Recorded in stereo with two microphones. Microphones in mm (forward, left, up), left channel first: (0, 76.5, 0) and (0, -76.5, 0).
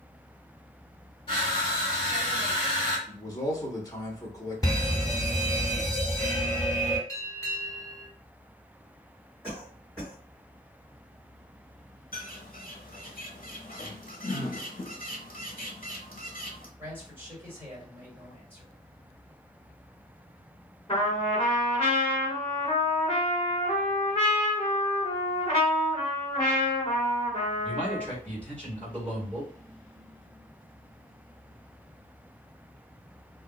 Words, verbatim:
It was also the time for collecting. Ransford shook his head and made no answer. You might attract the attention of the lone wolf.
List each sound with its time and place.
1.3 s crushing: 35° left (ahead or behind), 1.7 m
3.1 s a man speaking: 25° left (ahead or behind), 0.8 m
4.6 s a fire alarm: 25° left (ahead or behind), 1.9 m
7.1 s a bell: 20° left (ahead or behind), 0.9 m
9.4 s a cough: 15° left (ahead or behind), 1.6 m
12.1 s a bird: 70° left (ahead or behind), 0.9 m
16.8 s a man speaking: 15° right (ahead or behind), 1.7 m
20.9 s a trumpet: 25° left (ahead or behind), 1.6 m
27.6 s a man speaking: 10° left (ahead or behind), 1.9 m